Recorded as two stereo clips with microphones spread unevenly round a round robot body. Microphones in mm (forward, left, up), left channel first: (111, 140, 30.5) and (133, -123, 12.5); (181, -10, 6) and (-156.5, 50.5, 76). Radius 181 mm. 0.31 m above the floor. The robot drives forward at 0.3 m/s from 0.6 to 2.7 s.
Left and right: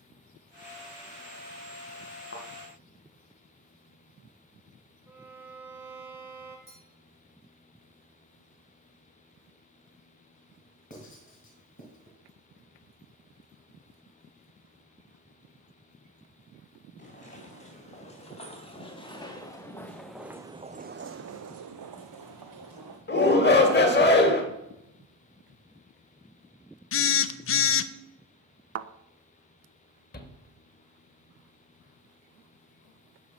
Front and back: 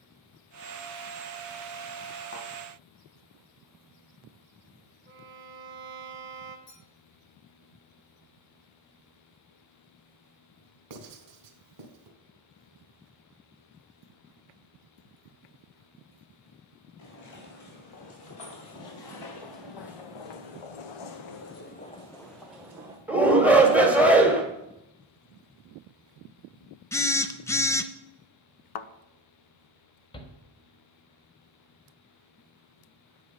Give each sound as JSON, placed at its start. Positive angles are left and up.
{"t": 2.3, "sound": "a thud", "azimuth_deg": 45, "distance_m": 2.5}
{"t": 5.1, "sound": "a violin", "azimuth_deg": -150, "distance_m": 1.1}
{"t": 6.7, "sound": "a clink", "azimuth_deg": -20, "distance_m": 6.0}
{"t": 10.9, "sound": "writing", "azimuth_deg": 155, "distance_m": 1.8}
{"t": 17.0, "sound": "footsteps", "azimuth_deg": 35, "distance_m": 4.5}
{"t": 23.1, "sound": "a shout", "azimuth_deg": 70, "distance_m": 1.5}
{"t": 26.9, "sound": "a phone buzzing", "azimuth_deg": 60, "distance_m": 0.5}
{"t": 28.8, "sound": "a thud", "azimuth_deg": -40, "distance_m": 0.6}
{"t": 30.1, "sound": "a shout", "azimuth_deg": 50, "distance_m": 1.2}